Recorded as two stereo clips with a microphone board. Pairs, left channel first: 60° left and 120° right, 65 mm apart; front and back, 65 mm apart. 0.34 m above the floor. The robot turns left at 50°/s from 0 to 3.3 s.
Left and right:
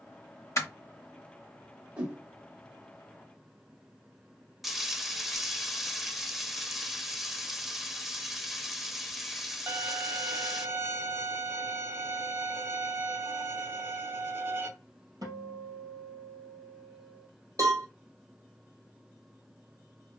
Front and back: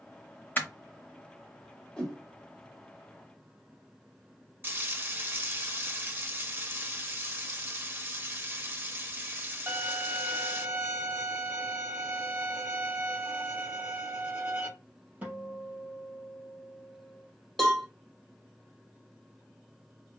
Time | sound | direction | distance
0.6 | crushing | 50° left | 0.8 m
2.0 | a whoosh | 65° right | 1.0 m
4.6 | frying | 155° left | 0.6 m
9.7 | a violin | 140° right | 1.6 m
15.2 | a guitar | 110° right | 2.0 m
17.6 | a cowbell | 85° right | 1.8 m